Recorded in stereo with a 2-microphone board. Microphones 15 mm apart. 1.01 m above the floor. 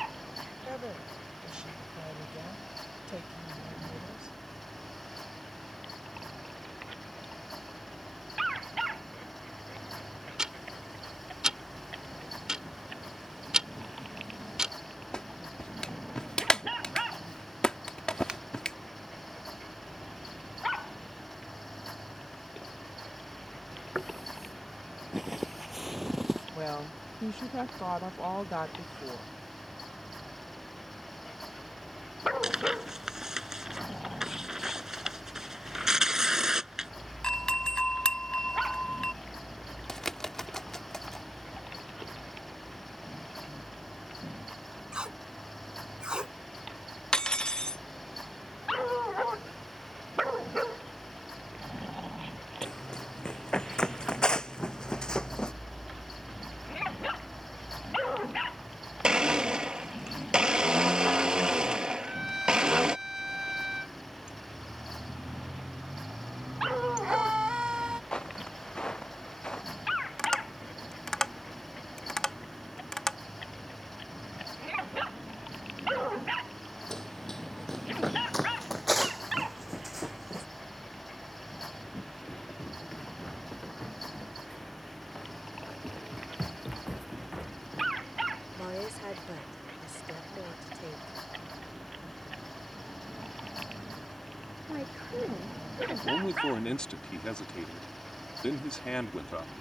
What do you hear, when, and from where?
0.7 s a woman speaking: 70° right (ahead or behind)
10.4 s ticking: 40° right (ahead or behind)
15.1 s a clap: 70° left (ahead or behind)
18.3 s a finger snap: 70° right (ahead or behind)
23.9 s footsteps: centre (ahead or behind); by 26.4 s 20° right (ahead or behind)
26.6 s a woman speaking: 40° left (ahead or behind)
32.4 s tearing paper: 30° right (ahead or behind)
37.2 s a doorbell: 65° left (ahead or behind)
39.9 s a bird: 30° left (ahead or behind)
44.9 s tape being pulled: 80° right
47.1 s cutlery clinking: 80° left
52.6 s running footsteps: 75° left (ahead or behind)
59.0 s a blender: 80° right
62.0 s a trumpet: 45° right (ahead or behind)
64.3 s a siren: 85° right
68.1 s footsteps: 75° left (ahead or behind); by 69.6 s 80° left
70.2 s tapping: 45° left (ahead or behind)
76.9 s running footsteps: 35° left (ahead or behind); by 80.5 s 20° right (ahead or behind)
81.9 s footsteps: 25° left (ahead or behind); by 87.9 s 20° right (ahead or behind)
88.5 s a woman speaking: 20° right (ahead or behind)
94.7 s a woman speaking: 90° right
96.0 s a man speaking: 75° left (ahead or behind)